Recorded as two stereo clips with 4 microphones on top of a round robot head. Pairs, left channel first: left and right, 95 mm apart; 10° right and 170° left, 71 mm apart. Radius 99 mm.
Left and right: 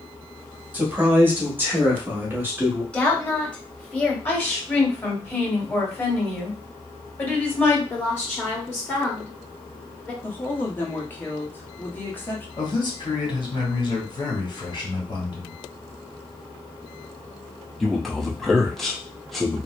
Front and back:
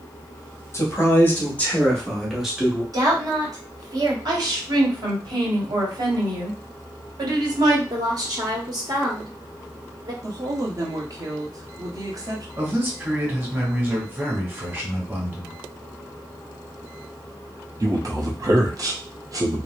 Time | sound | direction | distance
0.7 | a man speaking | 30° right | 1.5 m
2.9 | a woman speaking | 165° left | 1.8 m
4.2 | a woman speaking | 160° left | 1.8 m
7.9 | a woman speaking | 160° left | 1.6 m
10.2 | a woman speaking | 155° left | 1.3 m
12.6 | a man speaking | 120° left | 1.8 m
17.8 | a man speaking | 175° left | 0.9 m